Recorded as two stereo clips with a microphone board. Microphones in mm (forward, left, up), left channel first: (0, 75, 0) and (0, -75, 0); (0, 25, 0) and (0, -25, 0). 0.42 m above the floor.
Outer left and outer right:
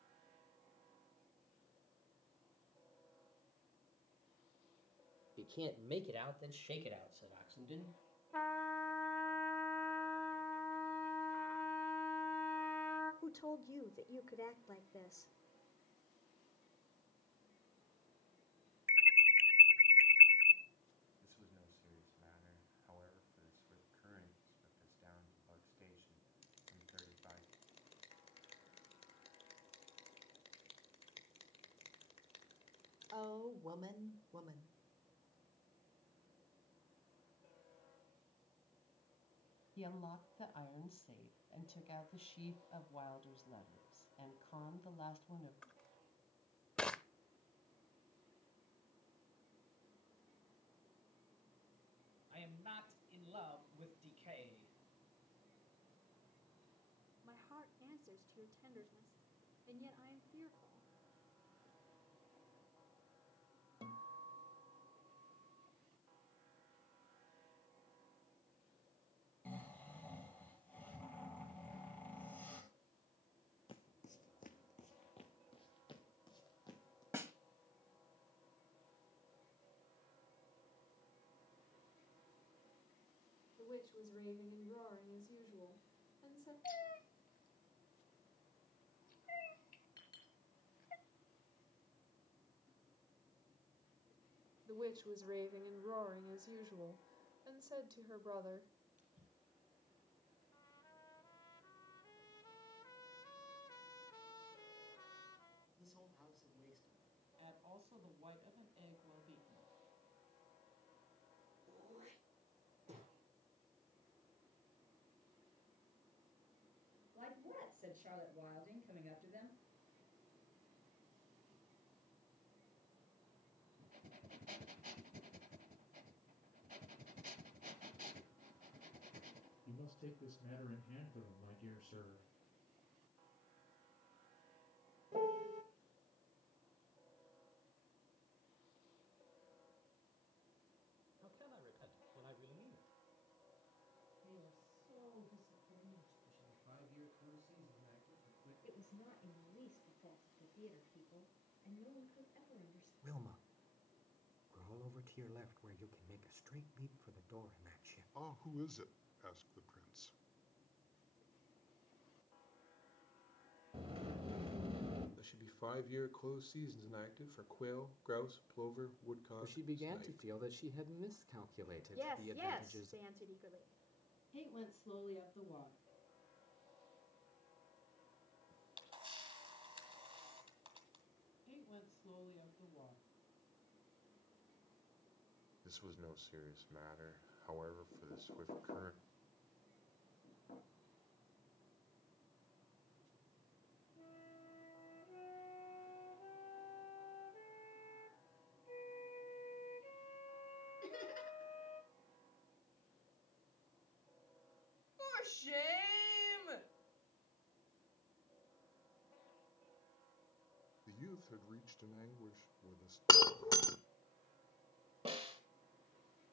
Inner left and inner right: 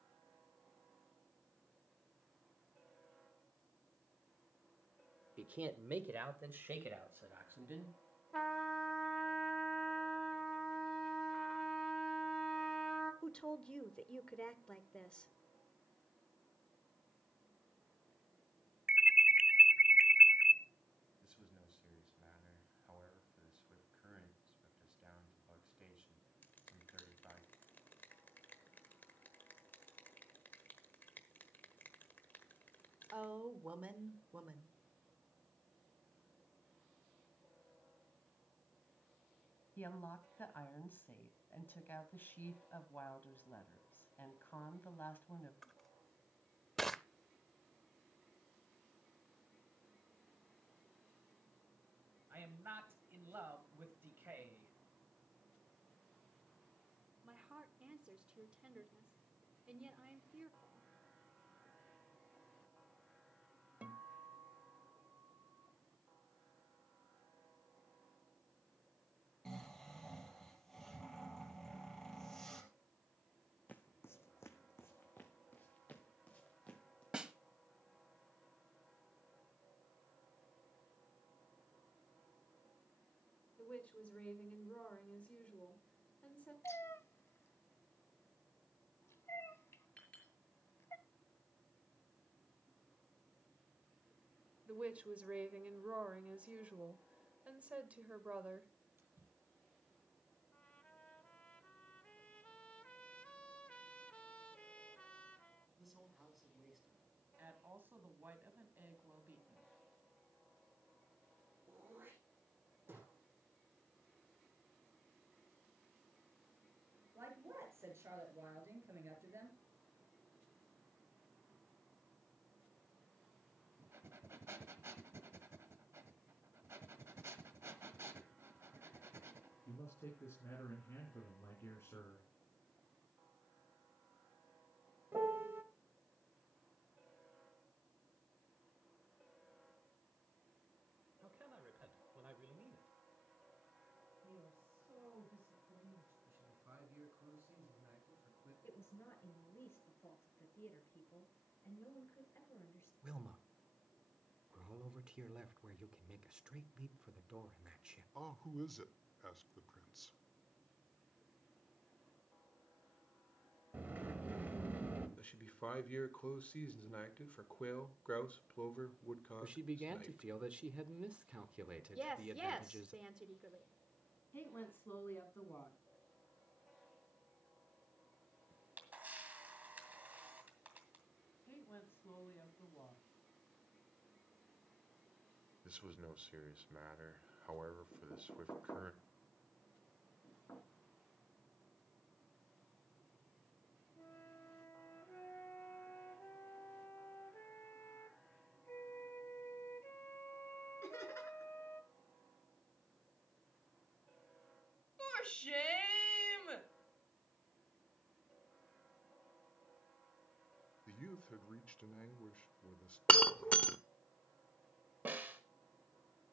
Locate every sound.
5.4 s a man speaking: 30° right (ahead or behind), 0.8 m; by 8.0 s 50° right (ahead or behind), 2.5 m
8.3 s a trumpet: 10° left (ahead or behind), 1.1 m
13.2 s a woman speaking: 25° left (ahead or behind), 1.0 m
18.9 s an alarm: 15° right (ahead or behind), 0.7 m
21.2 s a man speaking: 20° right (ahead or behind), 2.5 m
26.4 s a finger snap: 45° left (ahead or behind), 1.6 m
33.1 s a woman speaking: 30° right (ahead or behind), 1.2 m
39.8 s a woman speaking: 45° left (ahead or behind), 2 m
45.6 s crushing: 5° left (ahead or behind), 0.5 m
52.3 s a man speaking: 50° right (ahead or behind), 2.5 m
57.2 s a woman speaking: 25° right (ahead or behind), 1.0 m
63.8 s a guitar: 35° right (ahead or behind), 1.0 m
69.5 s snoring: 10° left (ahead or behind), 3 m
73.7 s footsteps: 40° left (ahead or behind), 1.2 m; by 77.0 s 30° left (ahead or behind), 4 m
77.1 s a snare drum: 20° right (ahead or behind), 1.0 m
83.6 s a woman speaking: 30° left (ahead or behind), 1.6 m
86.6 s a cat meowing: 75° left (ahead or behind), 0.6 m
90.0 s a clink: 35° left (ahead or behind), 6.5 m
94.7 s a woman speaking: 30° right (ahead or behind), 1.5 m
99.0 s a splash: 60° right (ahead or behind), 5.5 m
100.5 s a trumpet: 30° left (ahead or behind), 1.5 m
105.8 s a man speaking: centre (ahead or behind), 4 m
107.4 s a woman speaking: 45° right (ahead or behind), 2.5 m
111.7 s throat clearing: 50° right (ahead or behind), 7.5 m
117.2 s a woman speaking: 65° right (ahead or behind), 6 m
123.8 s breathing: 70° right (ahead or behind), 1.3 m
129.7 s a man speaking: 75° left (ahead or behind), 4.5 m
135.1 s a piano: 55° right (ahead or behind), 1.1 m
141.2 s a man speaking: 35° right (ahead or behind), 1.3 m
144.2 s a woman speaking: 50° right (ahead or behind), 8 m
146.2 s a man speaking: 55° right (ahead or behind), 5.5 m
148.6 s a woman speaking: 60° left (ahead or behind), 8 m
153.0 s a man speaking: 20° right (ahead or behind), 0.9 m
158.2 s a man speaking: 5° left (ahead or behind), 0.8 m
163.7 s a sliding door: 40° right (ahead or behind), 1.9 m
165.2 s a man speaking: 30° left (ahead or behind), 1.2 m
169.4 s a man speaking: 25° right (ahead or behind), 0.8 m
171.9 s a woman speaking: 20° right (ahead or behind), 1.0 m
174.3 s a woman speaking: 50° left (ahead or behind), 3.5 m
178.5 s a camera shutter: 40° right (ahead or behind), 2.5 m
181.5 s a woman speaking: 55° left (ahead or behind), 3 m
185.6 s a man speaking: 25° right (ahead or behind), 0.9 m
187.9 s knocking: 75° left (ahead or behind), 5 m
194.0 s a flute: 55° left (ahead or behind), 1.7 m
200.8 s laughter: 75° left (ahead or behind), 5.5 m
205.0 s a shout: 25° left (ahead or behind), 2 m
210.9 s a man speaking: 30° left (ahead or behind), 0.8 m
213.1 s breaking glass: 25° left (ahead or behind), 0.7 m
215.1 s a snare drum: 45° right (ahead or behind), 1.7 m